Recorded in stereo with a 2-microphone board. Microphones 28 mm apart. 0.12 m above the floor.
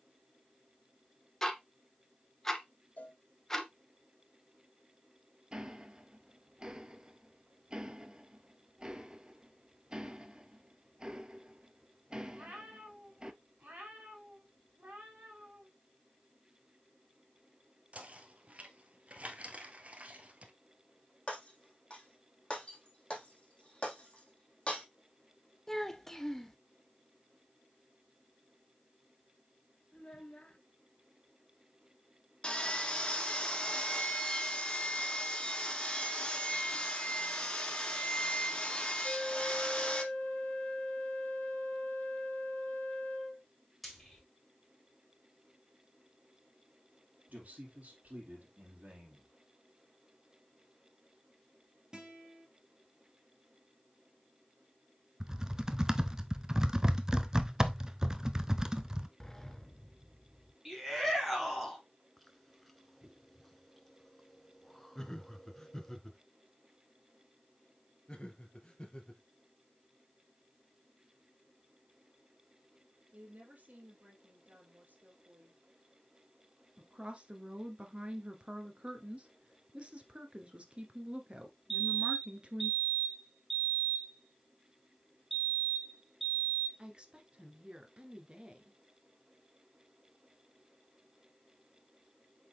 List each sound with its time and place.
1.4 s ticking: 10° left (ahead or behind), 1.1 m
3.0 s a cowbell: 70° left (ahead or behind), 1.3 m
5.5 s ticking: 30° right (ahead or behind), 0.7 m
12.3 s a cat meowing: 70° right (ahead or behind), 4 m
17.9 s knocking: 50° right (ahead or behind), 1.3 m
21.3 s breaking glass: 45° left (ahead or behind), 3 m
25.7 s a child speaking: 10° left (ahead or behind), 0.8 m
29.9 s a child speaking: 45° left (ahead or behind), 1.2 m
32.4 s sawing: 35° left (ahead or behind), 2.0 m
39.0 s a flute: 45° left (ahead or behind), 2.5 m
43.8 s frying: 5° left (ahead or behind), 4 m
47.3 s a man speaking: 55° right (ahead or behind), 4 m
51.9 s a guitar: 20° right (ahead or behind), 2.5 m
55.2 s typing on a keyboard: 20° right (ahead or behind), 0.7 m
59.2 s a sliding door: 20° left (ahead or behind), 0.6 m
60.6 s a shout: 5° right (ahead or behind), 4 m
62.2 s chewing: 5° left (ahead or behind), 1.0 m
65.0 s laughter: 20° left (ahead or behind), 1.3 m
68.1 s laughter: 35° left (ahead or behind), 1.9 m
73.1 s a woman speaking: 65° right (ahead or behind), 3 m
76.8 s a woman speaking: 40° right (ahead or behind), 1.7 m
81.7 s a fire alarm: 5° right (ahead or behind), 2 m
86.8 s a woman speaking: 30° right (ahead or behind), 1.5 m